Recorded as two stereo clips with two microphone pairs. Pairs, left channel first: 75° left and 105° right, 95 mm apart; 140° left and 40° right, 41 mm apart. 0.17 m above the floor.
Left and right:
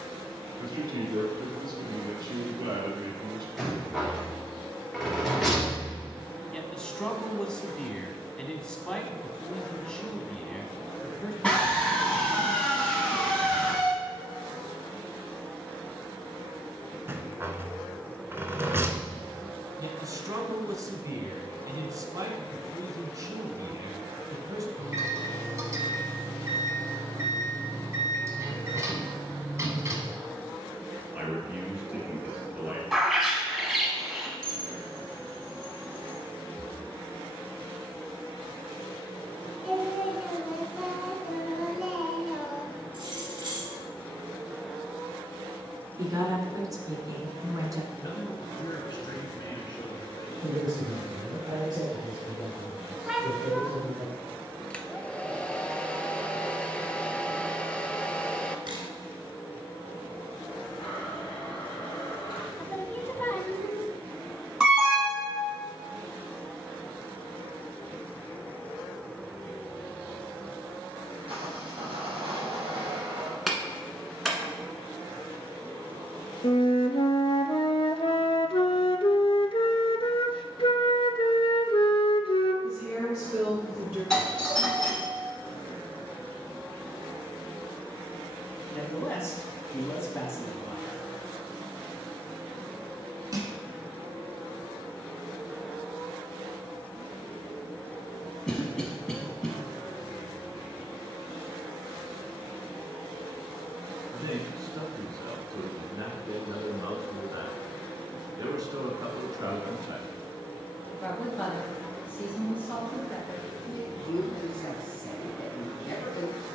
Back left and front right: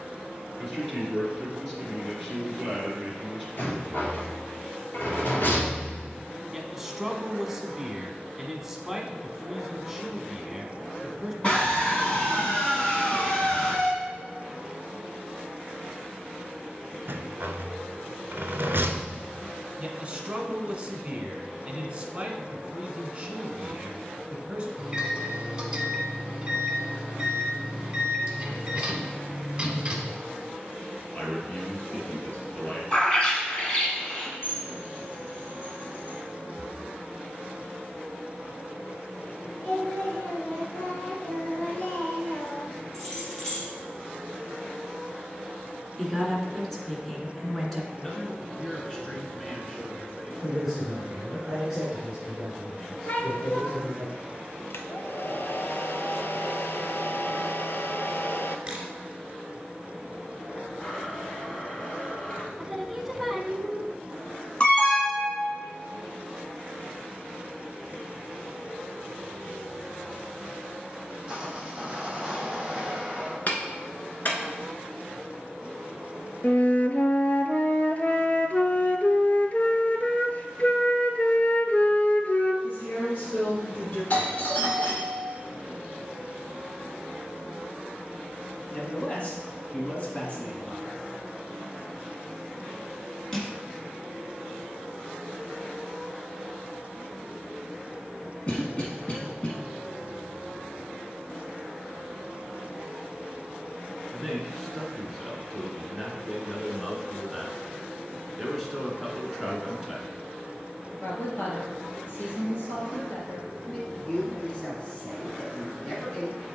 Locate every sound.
0.6 s a man speaking: 140° right, 2.5 m
3.6 s a rattle: 165° left, 3 m
6.5 s a man speaking: 15° left, 1.0 m
11.4 s a scream: 140° left, 1.8 m
17.1 s a rattle: 45° right, 0.7 m
19.8 s a man speaking: 90° right, 1.3 m
24.8 s a microwave: 95° right, 1.3 m
31.1 s a man speaking: straight behind, 2.5 m
32.9 s a bird: 170° left, 1.3 m
34.4 s dishes clattering: 115° left, 3 m
36.6 s a splash: 5° left, 1.4 m
39.6 s singing: 170° left, 1.6 m
42.9 s keys jangling: 140° right, 3 m
46.0 s a woman speaking: 140° right, 2 m
48.0 s a man speaking: 70° left, 1.9 m
50.4 s a man speaking: 125° right, 2.5 m
53.1 s a cat meowing: 170° left, 0.9 m
54.7 s a hair dryer: 155° left, 0.6 m
58.7 s a camera shutter: 110° right, 1.4 m
60.8 s a blender: 70° left, 1.9 m
62.6 s singing: 35° left, 0.5 m
64.6 s an alarm: straight behind, 2.5 m
71.3 s sawing: 120° right, 3 m
73.5 s a clap: 165° left, 1.4 m
76.4 s a flute: 90° left, 0.5 m
82.6 s a woman speaking: 170° right, 2.5 m
84.1 s a doorbell: 160° left, 2.5 m
88.7 s a man speaking: 115° left, 1.7 m
93.3 s crushing: 150° right, 1.4 m
98.5 s a cough: 150° left, 1.2 m
104.1 s a man speaking: 135° right, 1.9 m
111.0 s a woman speaking: 140° left, 2.5 m
113.6 s a man speaking: 75° left, 2 m